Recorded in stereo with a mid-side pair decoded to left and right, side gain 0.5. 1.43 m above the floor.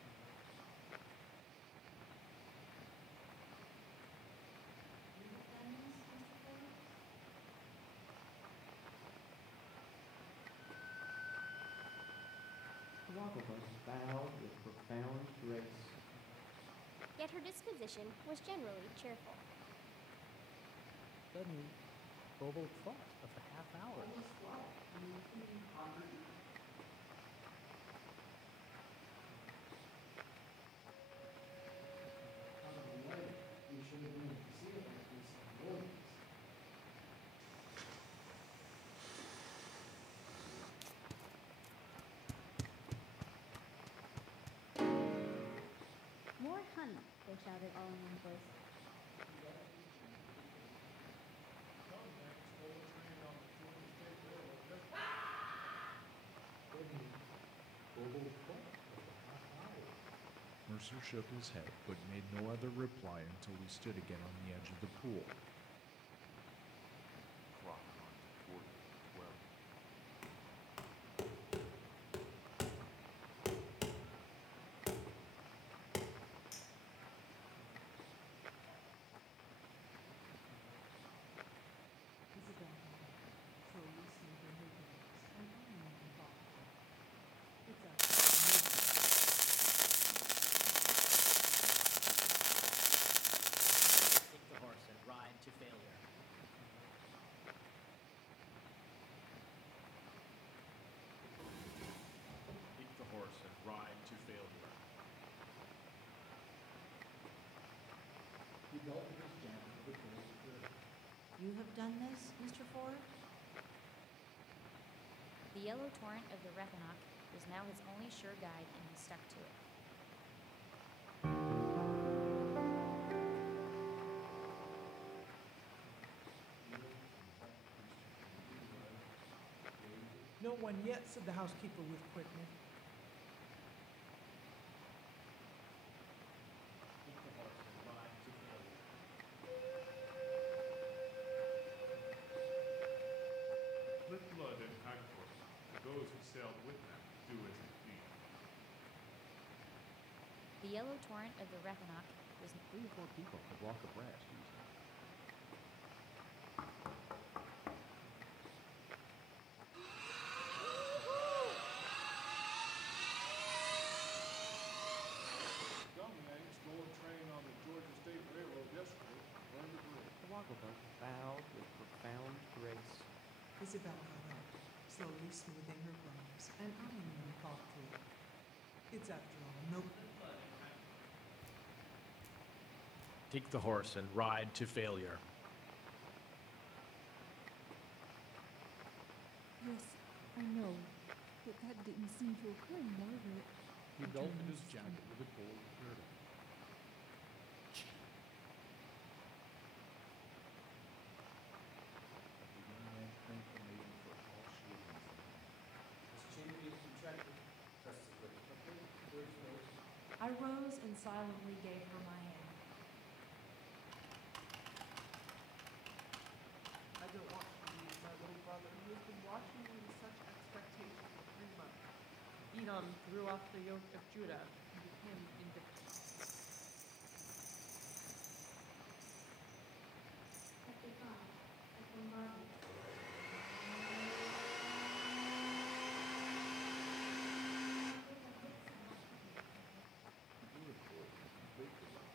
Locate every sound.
5.1 s a woman speaking: 45° left, 6.5 m
10.4 s a flute: 55° left, 4 m
13.1 s a man speaking: 45° left, 1.3 m
17.2 s a woman speaking: 35° right, 0.6 m
21.3 s a man speaking: 40° left, 0.7 m
23.9 s a woman speaking: 60° left, 6.5 m
30.9 s a flute: 65° left, 2 m
32.6 s a man speaking: 65° left, 3 m
37.4 s breathing: 45° right, 2.5 m
40.8 s tape being pulled: 15° right, 0.8 m
44.8 s a piano: straight ahead, 2 m
46.4 s a woman speaking: 65° left, 0.6 m
49.3 s a man speaking: 55° left, 5.5 m
51.9 s a man speaking: 25° left, 6.5 m
54.9 s a scream: straight ahead, 3.5 m
56.7 s a man speaking: 70° right, 1.7 m
60.7 s a man speaking: 30° right, 0.7 m
67.5 s a man speaking: straight ahead, 1.8 m
70.2 s knocking: 35° left, 1.6 m
76.5 s a clink: 60° left, 5.5 m
82.3 s a woman speaking: 5° right, 1.2 m
88.0 s frying: straight ahead, 0.5 m
94.3 s a man speaking: 15° left, 1.5 m
101.2 s a drawer: 30° right, 3 m
102.8 s a man speaking: 35° left, 1.8 m
108.7 s a man speaking: 10° left, 3 m
111.4 s a woman speaking: 55° right, 1.0 m
115.5 s a woman speaking: 10° left, 0.9 m
121.2 s a piano: 20° right, 1.5 m
126.6 s a man speaking: 35° left, 8 m
130.4 s a woman speaking: 40° right, 1.2 m
137.0 s a man speaking: 15° right, 3 m
139.5 s a flute: 40° left, 6.5 m
144.1 s a man speaking: 45° left, 1.4 m
150.6 s a woman speaking: 5° left, 0.6 m
152.7 s a man speaking: 30° right, 0.7 m
156.6 s knocking: 55° left, 0.8 m
159.7 s a splash: 35° right, 0.9 m
165.9 s a man speaking: 40° right, 2.5 m
170.2 s a man speaking: 30° right, 0.9 m
173.6 s a woman speaking: 10° right, 1.9 m
179.9 s a man speaking: 65° left, 6.5 m
181.4 s dripping: straight ahead, 1.7 m
183.3 s a man speaking: 30° left, 0.5 m
189.6 s a woman speaking: 55° right, 0.5 m
194.0 s a man speaking: 40° right, 1.0 m
197.7 s whispering: 50° right, 1.2 m
202.4 s a man speaking: 15° left, 2 m
206.1 s a man speaking: 35° left, 6.5 m
210.2 s a woman speaking: 60° right, 1.4 m
213.9 s typing on a keyboard: 55° right, 1.7 m
217.0 s a woman speaking: 30° right, 2.5 m
222.5 s a woman speaking: 65° right, 1.1 m
225.8 s a rattle: 5° left, 2 m
230.6 s a woman speaking: 50° left, 4.5 m
232.5 s a blender: 35° left, 3 m
238.0 s a woman speaking: 55° left, 8 m
240.4 s a man speaking: 25° right, 1.2 m